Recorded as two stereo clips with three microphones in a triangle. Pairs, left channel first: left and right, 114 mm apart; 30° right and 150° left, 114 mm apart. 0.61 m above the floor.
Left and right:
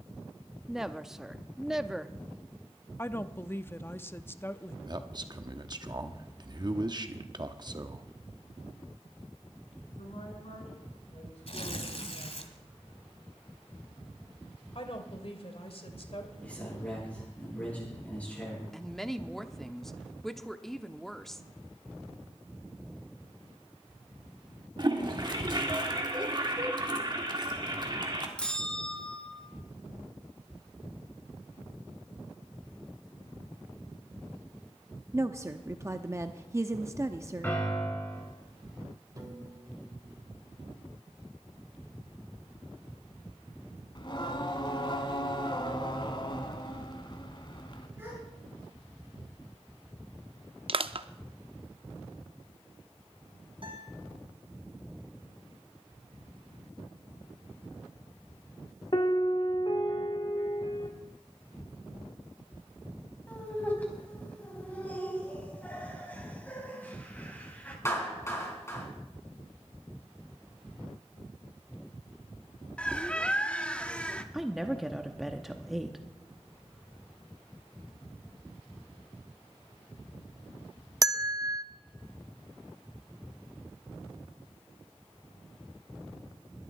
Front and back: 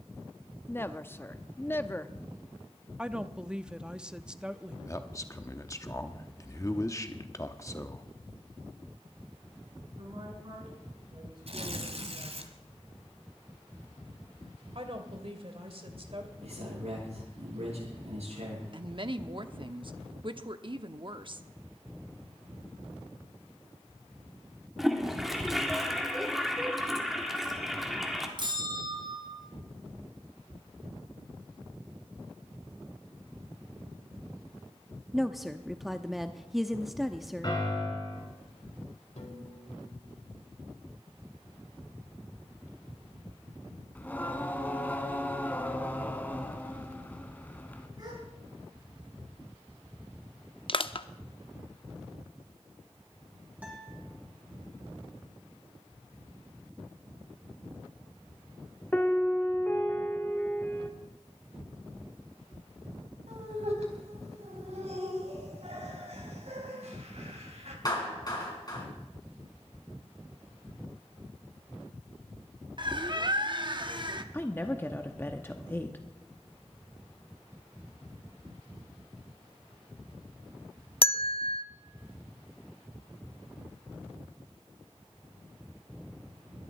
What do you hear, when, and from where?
0.7 s a woman speaking: 10° right, 0.5 m
3.0 s a woman speaking: 85° left, 0.5 m
4.9 s a man speaking: 75° right, 1.0 m
10.0 s a woman speaking: 110° left, 6.5 m
11.5 s tearing paper: 120° left, 1.6 m
14.8 s a woman speaking: 120° left, 2 m
16.4 s a man speaking: 170° left, 9.5 m
18.7 s a woman speaking: 175° left, 0.8 m
24.8 s a toilet flushing: 125° right, 1.8 m
28.4 s a bell: 165° left, 1.0 m
35.1 s a woman speaking: 125° right, 0.6 m
37.4 s a piano: 20° left, 4.5 m
39.2 s a piano: 35° right, 2.5 m
44.0 s singing: 45° left, 1.3 m
48.0 s a gasp: 160° right, 7 m
50.7 s crushing: 60° right, 0.5 m
53.6 s a guitar: 135° right, 5 m
58.9 s a piano: 45° left, 1.3 m
63.3 s laughter: 165° left, 4.5 m
67.8 s a clap: 25° left, 4 m
72.8 s a bird: 165° left, 0.8 m
74.3 s a woman speaking: 5° right, 0.8 m
81.0 s a bell: 35° right, 0.6 m